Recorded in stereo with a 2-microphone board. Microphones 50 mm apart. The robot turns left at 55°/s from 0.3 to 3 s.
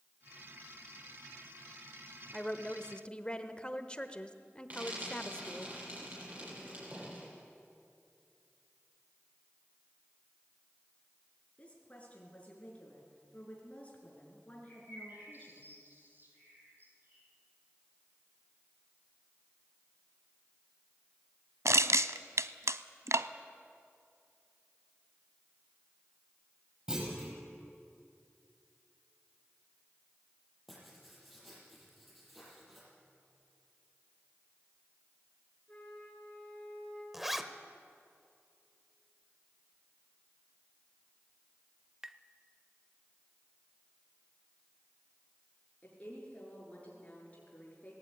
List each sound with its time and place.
2.3 s a woman speaking: 5° left (ahead or behind), 1.0 m; by 5.7 s 20° left (ahead or behind), 1.0 m
4.7 s frying: 40° right (ahead or behind), 9.5 m
11.6 s a woman speaking: 25° left (ahead or behind), 5.5 m
14.7 s a bird: 40° right (ahead or behind), 4 m
21.6 s crushing: 85° right, 0.7 m
26.9 s a clunk: 15° right (ahead or behind), 7 m
30.7 s writing: centre (ahead or behind), 7.5 m
35.7 s a flute: 25° left (ahead or behind), 5.5 m
37.1 s a zipper: 5° right (ahead or behind), 1.2 m
42.0 s tapping: 10° right (ahead or behind), 0.6 m
45.8 s a woman speaking: 30° left (ahead or behind), 7 m